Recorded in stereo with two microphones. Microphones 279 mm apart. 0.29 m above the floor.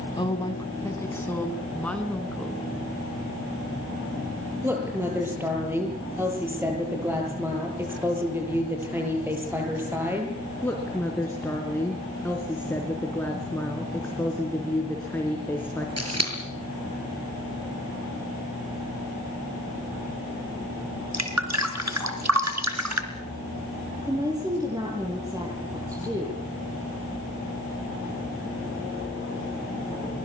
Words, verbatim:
Oh my goodness, it's so mind-boggling. Look, Mother's darling, Elsie said with a glad smile, exposing to view the tiny face by her side. Look, Mother's darling, Elsie said with a glad smile, exposing to view the tiny face by her side. The mason did not know exactly what to do.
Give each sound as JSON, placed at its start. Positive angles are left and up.
{"t": 0.2, "sound": "a woman speaking", "side_deg": 15, "distance_m": 2.5}
{"t": 4.6, "sound": "a woman speaking", "side_deg": -10, "distance_m": 8.5}
{"t": 10.6, "sound": "a woman speaking", "side_deg": 10, "distance_m": 3.0}
{"t": 16.0, "sound": "scissors", "side_deg": -60, "distance_m": 6.5}
{"t": 21.1, "sound": "dripping", "side_deg": -75, "distance_m": 3.0}
{"t": 24.1, "sound": "a woman speaking", "side_deg": -10, "distance_m": 8.0}